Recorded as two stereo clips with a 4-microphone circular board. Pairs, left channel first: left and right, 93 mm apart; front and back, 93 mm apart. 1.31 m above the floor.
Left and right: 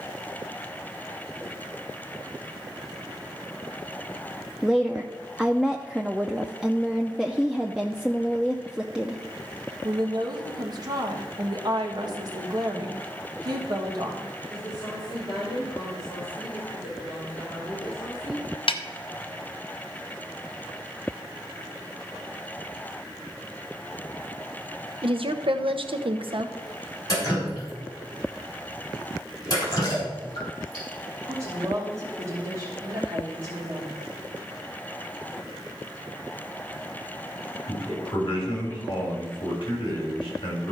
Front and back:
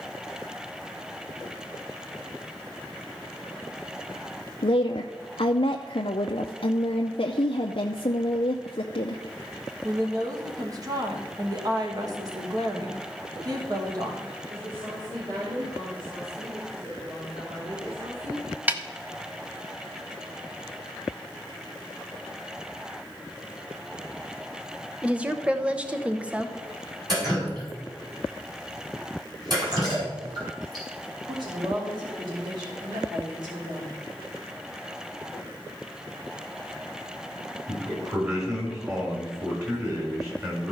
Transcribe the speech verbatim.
Later, I met Colonel Woodruff and learned that he had been similarly afflicted. When the nose becomes dry and the eye restlessly glaring, give belladonna. It is your privilege to think so. The provision is on for two days and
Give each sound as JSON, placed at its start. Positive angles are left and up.
{"t": 4.6, "sound": "a woman speaking", "azimuth_deg": -5, "distance_m": 0.5}
{"t": 9.8, "sound": "a woman speaking", "azimuth_deg": -135, "distance_m": 1.7}
{"t": 14.5, "sound": "a woman speaking", "azimuth_deg": 165, "distance_m": 4.5}
{"t": 18.7, "sound": "a snare drum", "azimuth_deg": 110, "distance_m": 0.7}
{"t": 25.0, "sound": "a woman speaking", "azimuth_deg": -105, "distance_m": 0.9}
{"t": 27.1, "sound": "dripping", "azimuth_deg": 140, "distance_m": 4.5}
{"t": 31.3, "sound": "a woman speaking", "azimuth_deg": -145, "distance_m": 2.5}
{"t": 37.7, "sound": "a man speaking", "azimuth_deg": 125, "distance_m": 4.5}